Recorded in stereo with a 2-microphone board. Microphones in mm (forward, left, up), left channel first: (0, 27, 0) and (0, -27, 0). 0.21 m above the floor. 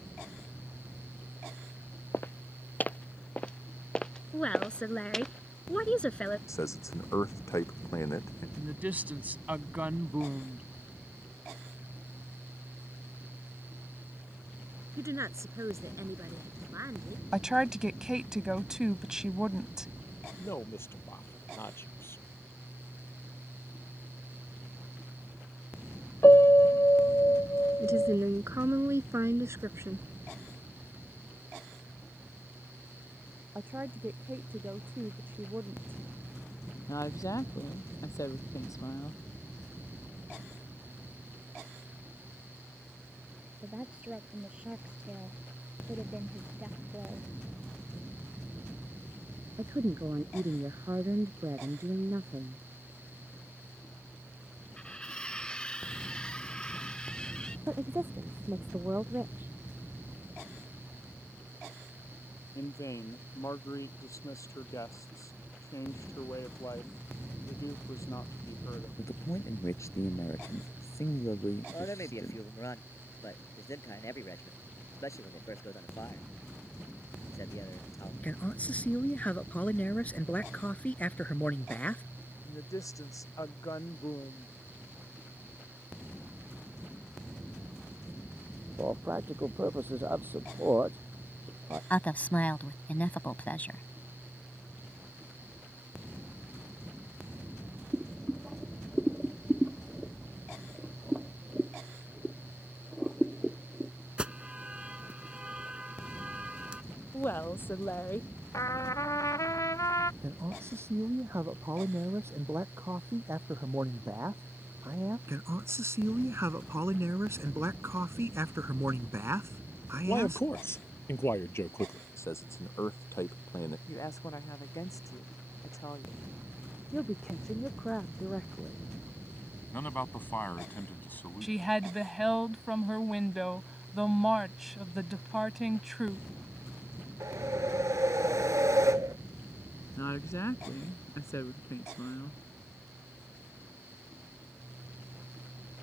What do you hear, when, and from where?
2.1 s footsteps: 45° left (ahead or behind); by 5.3 s 10° left (ahead or behind)
4.3 s a woman speaking: 20° left (ahead or behind)
6.5 s a man speaking: 65° left (ahead or behind)
8.6 s a woman speaking: 30° right (ahead or behind)
15.0 s a woman speaking: 65° right (ahead or behind)
17.3 s a woman speaking: 10° right (ahead or behind)
20.4 s a man speaking: 50° left (ahead or behind)
26.2 s a piano: 50° left (ahead or behind)
27.8 s a woman speaking: 60° right (ahead or behind)
33.5 s a woman speaking: 35° right (ahead or behind)
36.9 s a woman speaking: 80° left
43.6 s a woman speaking: 20° right (ahead or behind)
49.6 s a woman speaking: 65° right (ahead or behind)
54.8 s cutlery clinking: 15° left (ahead or behind)
57.7 s a woman speaking: 40° right (ahead or behind)
62.5 s a man speaking: 80° left
69.0 s a man speaking: 65° left (ahead or behind)
71.7 s a man speaking: 70° left (ahead or behind)
78.2 s a man speaking: 25° left (ahead or behind)
82.5 s a woman speaking: 85° left
88.8 s a man speaking: 40° right (ahead or behind)
91.9 s a woman speaking: 30° left (ahead or behind)
97.9 s boiling: 5° right (ahead or behind)
104.2 s an alarm: 20° right (ahead or behind)
107.1 s a woman speaking: 40° left (ahead or behind)
108.5 s a trumpet: 75° left (ahead or behind)
110.2 s a man speaking: 50° right (ahead or behind)
115.3 s a man speaking: 55° right (ahead or behind)
120.1 s a man speaking: 50° left (ahead or behind)
122.2 s a man speaking: 55° left (ahead or behind)
123.9 s a woman speaking: 85° left
126.9 s a woman speaking: 10° left (ahead or behind)
129.7 s a man speaking: 40° left (ahead or behind)
131.4 s a woman speaking: 5° right (ahead or behind)
137.2 s a whoosh: 75° right (ahead or behind)
140.0 s a woman speaking: 60° left (ahead or behind)